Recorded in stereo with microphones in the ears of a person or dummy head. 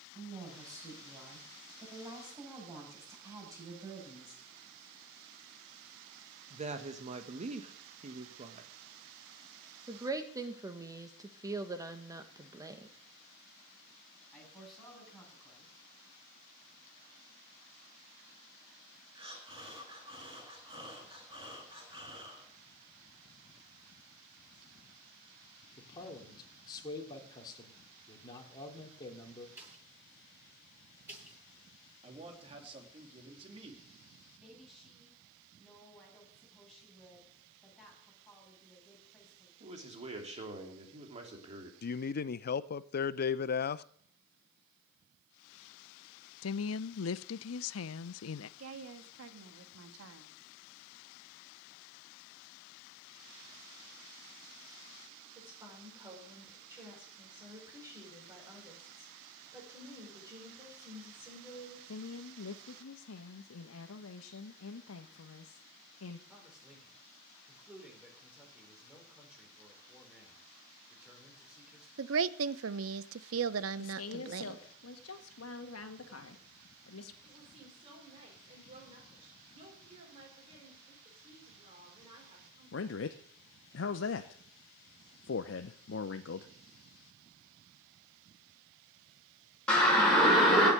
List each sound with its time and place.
0.1 s a woman speaking: 20° right (ahead or behind), 6.5 m
6.5 s a woman speaking: 40° right (ahead or behind), 1.4 m
9.9 s a woman speaking: 20° right (ahead or behind), 1.5 m
14.3 s a man speaking: 5° left (ahead or behind), 9 m
19.1 s breathing: 30° right (ahead or behind), 7.5 m
25.8 s a man speaking: 30° left (ahead or behind), 2.5 m
29.6 s a pop: 10° right (ahead or behind), 10 m
32.0 s a man speaking: 25° right (ahead or behind), 3 m
34.4 s a woman speaking: centre (ahead or behind), 8.5 m
39.6 s a man speaking: 40° right (ahead or behind), 3 m
41.8 s a man speaking: 50° left (ahead or behind), 0.6 m
46.4 s a woman speaking: 75° left (ahead or behind), 0.6 m
48.6 s a woman speaking: 85° right, 1.6 m
55.4 s a woman speaking: 20° right (ahead or behind), 5.5 m
61.9 s a woman speaking: 80° left, 1.1 m
66.3 s a man speaking: 10° right (ahead or behind), 4.5 m
72.0 s a woman speaking: 65° right (ahead or behind), 0.8 m
73.8 s a woman speaking: 80° left, 2.0 m
77.2 s a woman speaking: 30° right (ahead or behind), 5 m
82.7 s a man speaking: 60° left (ahead or behind), 0.7 m
89.7 s a siren: 10° left (ahead or behind), 7 m; by 90.7 s 5° left (ahead or behind), 7.5 m